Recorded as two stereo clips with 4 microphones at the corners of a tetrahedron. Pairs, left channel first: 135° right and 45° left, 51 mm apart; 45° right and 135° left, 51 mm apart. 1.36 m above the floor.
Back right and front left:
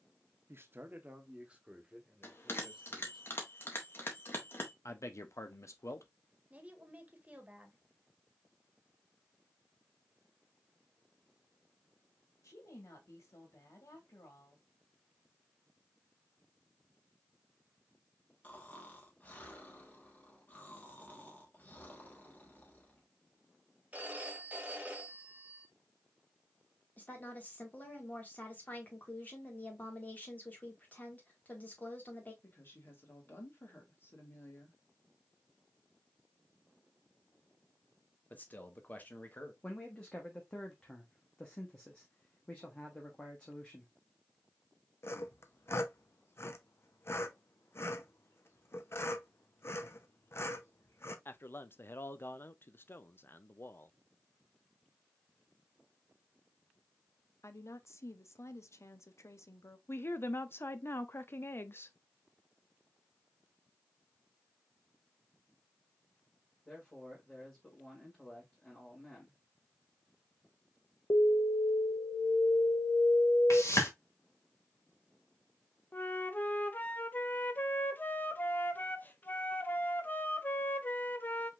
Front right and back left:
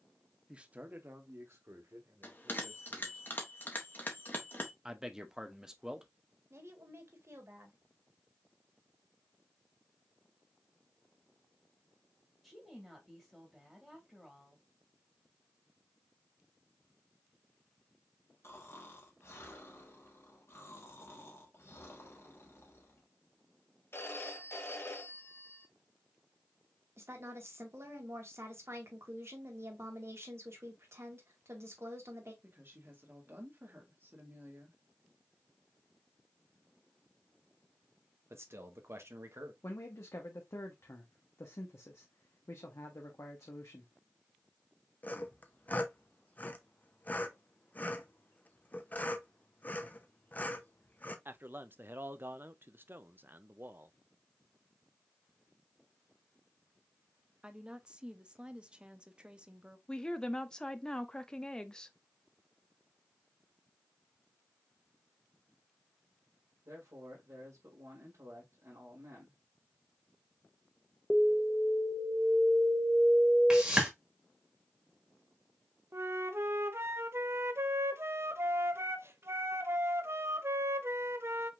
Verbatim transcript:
He started on the excursion and then I beg your pardon, Miss Gwilt? Maybe it will make you feel bad. She may not be so bad after all. Is that not a simpler and more satisfying conclusion than the abominations which we pretend to have disclosed on the ba- Because she has it all done for her, said Amelia. But still, the question recurs. When we have discovered the third term, the synthesis, we shall have the required solution. After lunch, they had all gone out to the stones and the wall. I do not see the slightest chance of tracing Burke. We hear them outside now, cracking eggs. Therefore, there is but one intellect in all men.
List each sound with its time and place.
0.5 s a man speaking: 65° left, 0.8 m; by 3.2 s 125° left, 2.5 m
2.2 s a bell: 95° right, 1.4 m
4.8 s a man speaking: 145° right, 0.7 m
6.5 s a woman speaking: 105° left, 1.5 m
12.4 s a woman speaking: 140° right, 2.0 m
18.4 s snoring: 80° right, 1.4 m
23.9 s a phone ringing: 15° right, 1.4 m
27.0 s a woman speaking: 165° left, 1.9 m
32.4 s a woman speaking: straight behind, 2 m
38.3 s a man speaking: 170° left, 1.2 m
39.6 s a man speaking: 65° right, 1.1 m
45.0 s sawing: 100° right, 0.7 m
51.2 s a man speaking: straight behind, 0.5 m
57.4 s a woman speaking: 155° right, 0.7 m
59.9 s a woman speaking: 115° right, 0.6 m
66.7 s a man speaking: 145° left, 2.0 m
71.1 s an alarm: 140° right, 0.8 m
73.5 s a whoosh: 150° right, 2 m
75.9 s a flute: 170° left, 0.6 m